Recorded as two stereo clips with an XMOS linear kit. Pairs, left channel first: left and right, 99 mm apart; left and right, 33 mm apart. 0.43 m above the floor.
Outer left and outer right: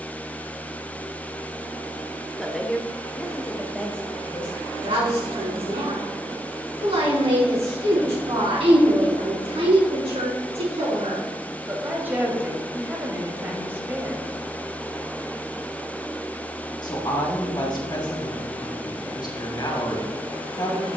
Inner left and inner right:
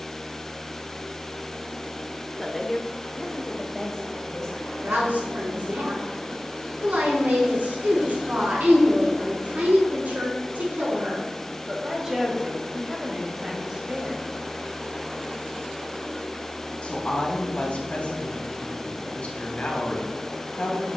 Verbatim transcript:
Rabbits are smart. Flying lays a huge paw angrily on a tiny creature to kill her. But by Jove, we haven't been practiced fair. So I, Vice President of the History Hour, have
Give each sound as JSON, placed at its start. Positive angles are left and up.
{"t": 2.4, "sound": "a woman speaking", "side_deg": 0, "distance_m": 1.0}
{"t": 4.8, "sound": "a woman speaking", "side_deg": -75, "distance_m": 4.5}
{"t": 11.7, "sound": "a woman speaking", "side_deg": -20, "distance_m": 2.5}
{"t": 16.8, "sound": "a woman speaking", "side_deg": 45, "distance_m": 2.5}